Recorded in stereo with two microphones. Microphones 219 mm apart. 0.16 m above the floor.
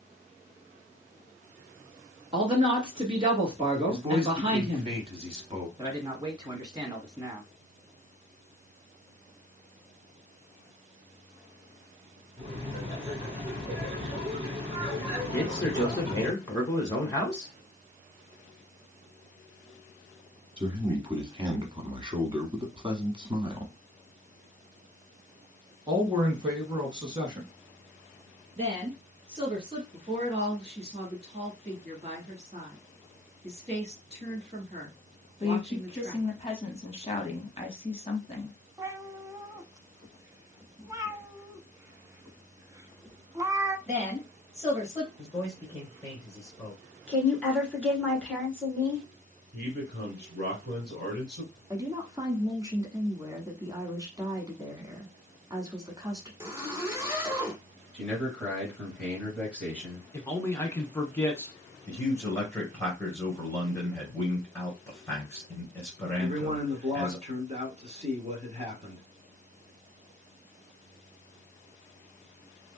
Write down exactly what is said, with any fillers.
All the knots to be double, Fargo, and behind him. Faint as he spoke. But I did not wait to understand all this now. Did Sir Joseph Maynard burgle his own house? Sir Henry put his hand upon my shoulder with a pleasant smile. All were in favor of secession. Then, Silver slipped before it all. She saw the tall figure by her side. His face turned from her. But you keep the kissing track. The peasants and shouting, I see something. Then, Silver slipped. His voice became faint as he spoke. Can you ever forgive my parents and me? He becomes Rockland's ardent support. I do not find mentioned anywhere that the Irish dyed their hair, as was the custom. She never cried from pain or vexation. If only I can forget. The huge electric placards over London had winked out the facts in Esperanto. Everyone in the block as... turned out to see what had happened.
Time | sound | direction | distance
2.3 | a man speaking | 25° right (ahead or behind) | 2 m
3.9 | a man speaking | 25° right (ahead or behind) | 1.4 m
5.8 | a man speaking | 20° right (ahead or behind) | 1.4 m
12.4 | laughter | 20° right (ahead or behind) | 2.5 m
15.3 | a man speaking | 15° left (ahead or behind) | 1.0 m
20.6 | a man speaking | 20° right (ahead or behind) | 1.0 m
25.9 | a man speaking | 20° right (ahead or behind) | 1.6 m
28.6 | a woman speaking | 25° right (ahead or behind) | 1.6 m
29.9 | a woman speaking | 30° right (ahead or behind) | 1.7 m
35.4 | a woman speaking | 30° left (ahead or behind) | 1.2 m
38.8 | a cat meowing | 15° right (ahead or behind) | 0.6 m
43.9 | a woman speaking | 10° right (ahead or behind) | 2 m
45.2 | a man speaking | 10° left (ahead or behind) | 1.9 m
47.1 | a woman speaking | 5° left (ahead or behind) | 2.0 m
49.5 | a man speaking | 45° right (ahead or behind) | 2.5 m
51.7 | a woman speaking | 15° right (ahead or behind) | 1.0 m
56.4 | a zipper | 10° right (ahead or behind) | 1.0 m
57.9 | a man speaking | centre (ahead or behind) | 2.5 m
60.1 | a man speaking | 10° left (ahead or behind) | 1.1 m
61.9 | a man speaking | 10° left (ahead or behind) | 2 m
66.2 | a man speaking | 30° right (ahead or behind) | 1.3 m